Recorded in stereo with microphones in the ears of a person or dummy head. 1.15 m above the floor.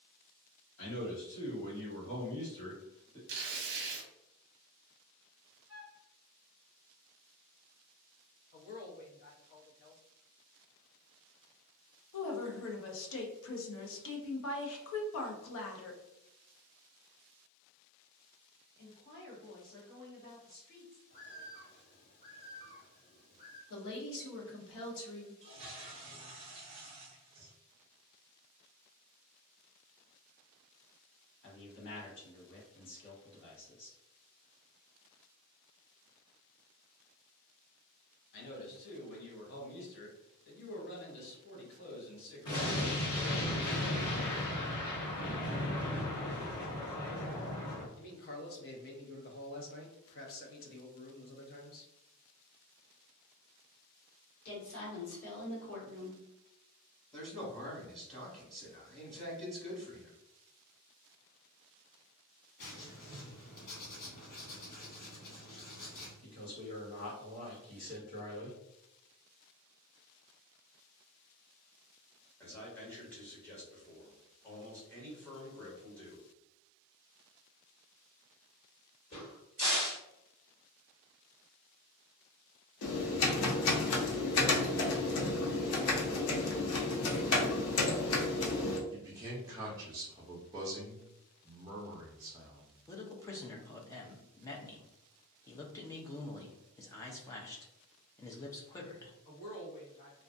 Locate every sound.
0.8 s a man speaking: 75° left (ahead or behind), 1.3 m; by 3.2 s 25° left (ahead or behind), 1.6 m
3.3 s tearing paper: 55° right (ahead or behind), 0.6 m
5.7 s a flute: 10° right (ahead or behind), 1.1 m
8.5 s a woman speaking: 45° left (ahead or behind), 0.8 m
12.1 s a woman speaking: 75° left (ahead or behind), 0.7 m
18.8 s a woman speaking: 45° left (ahead or behind), 1.4 m
21.1 s a bird: 45° left (ahead or behind), 1.1 m
23.7 s a woman speaking: 70° left (ahead or behind), 0.9 m
25.4 s a toilet flushing: 30° right (ahead or behind), 0.7 m
31.4 s a man speaking: 65° left (ahead or behind), 1.3 m
38.3 s a man speaking: 65° left (ahead or behind), 1.3 m
42.5 s an explosion: 30° left (ahead or behind), 1.8 m
48.0 s a man speaking: 50° left (ahead or behind), 0.6 m
54.5 s a woman speaking: 75° left (ahead or behind), 1.1 m
57.1 s a man speaking: centre (ahead or behind), 0.9 m
62.6 s writing: 55° left (ahead or behind), 1.2 m
66.2 s a man speaking: 45° left (ahead or behind), 1.3 m
72.4 s a man speaking: 10° left (ahead or behind), 1.3 m
79.1 s a crack: 35° left (ahead or behind), 1.6 m
82.8 s typing on a keyboard: 85° left, 0.7 m
88.9 s a man speaking: 15° right (ahead or behind), 0.5 m
92.9 s a man speaking: 15° left (ahead or behind), 0.5 m
99.2 s a woman speaking: 45° left (ahead or behind), 1.2 m